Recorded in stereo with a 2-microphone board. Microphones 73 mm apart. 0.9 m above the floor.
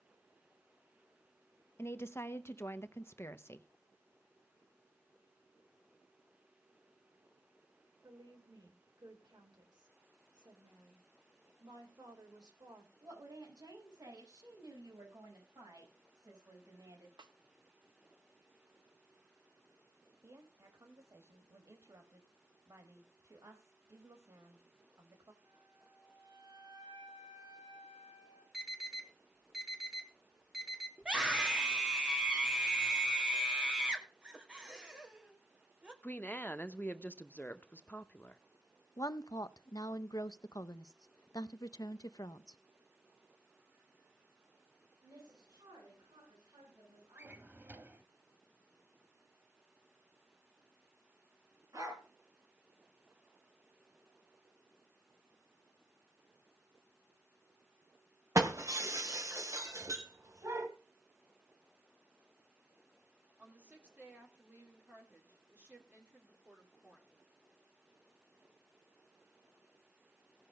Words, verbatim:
and he decided to join the conspiracy. Believe me, good Countess, said Mary, my father was far. What would Aunt Jane say if she knew you were going to fight? Cicely demanded. Here, our conversation was interrupted by the, to us, dismal sound of the clock. Queen Anne, as we have just observed, was popular. One thought now engrossed the colonists, that of return to France. Missus Charles Cotton's husband was alive. On the sixth day after leaving Carthage, the ship entered the port of Corinth.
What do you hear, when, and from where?
1.8 s a woman speaking: 35° left (ahead or behind), 0.8 m
8.0 s a woman speaking: 65° right (ahead or behind), 3 m
13.0 s a woman speaking: 60° right (ahead or behind), 6.5 m
17.2 s a snare drum: 80° right, 1.0 m
20.2 s a woman speaking: 55° right (ahead or behind), 1.9 m
25.4 s a flute: 75° right (ahead or behind), 6.5 m
28.5 s an alarm: 10° right (ahead or behind), 4 m
31.0 s a scream: 10° right (ahead or behind), 1.9 m
36.0 s a woman speaking: 25° left (ahead or behind), 0.8 m
39.0 s a woman speaking: 60° left (ahead or behind), 0.6 m
45.0 s a woman speaking: 70° right (ahead or behind), 9.5 m
47.1 s a drawer: 30° right (ahead or behind), 1.1 m
51.7 s a dog barking: 50° right (ahead or behind), 5.5 m
58.4 s breaking glass: 45° right (ahead or behind), 1.9 m
63.4 s a woman speaking: 20° right (ahead or behind), 3 m